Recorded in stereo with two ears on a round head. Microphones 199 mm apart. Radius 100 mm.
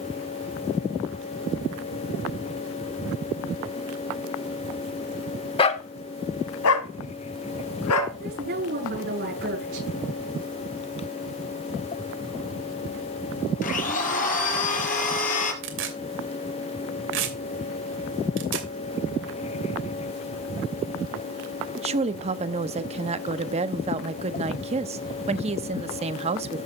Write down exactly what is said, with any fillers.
Surely Papa knows I cannot go to bed without my goodnight kiss when he is in the same house with me.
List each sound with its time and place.
5.6 s a dog barking: 25° left (ahead or behind), 1.1 m; by 8.1 s 80° left, 3 m
8.2 s a woman speaking: 50° right (ahead or behind), 8.5 m
13.6 s a blender: 40° left (ahead or behind), 2.5 m
15.6 s tearing paper: 60° right (ahead or behind), 2.5 m
21.8 s a woman speaking: 30° right (ahead or behind), 1.0 m